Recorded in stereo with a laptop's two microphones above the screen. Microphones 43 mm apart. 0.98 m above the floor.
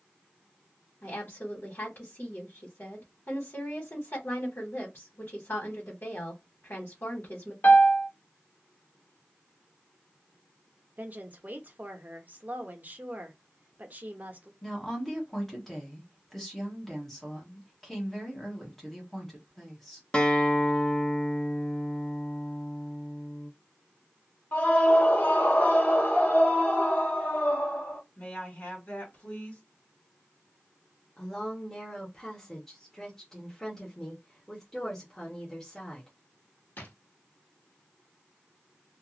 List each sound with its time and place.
1.0 s a woman speaking: 60° left (ahead or behind), 1.3 m
7.6 s a piano: 45° left (ahead or behind), 0.7 m
11.0 s a woman speaking: 45° right (ahead or behind), 0.8 m
14.6 s a woman speaking: 10° left (ahead or behind), 1.1 m
20.1 s a guitar: 20° left (ahead or behind), 0.6 m
24.5 s a scream: 50° left (ahead or behind), 1.2 m
28.2 s a woman speaking: 50° left (ahead or behind), 1.4 m
31.2 s a woman speaking: 10° left (ahead or behind), 0.9 m
36.8 s a drawer: 50° left (ahead or behind), 0.9 m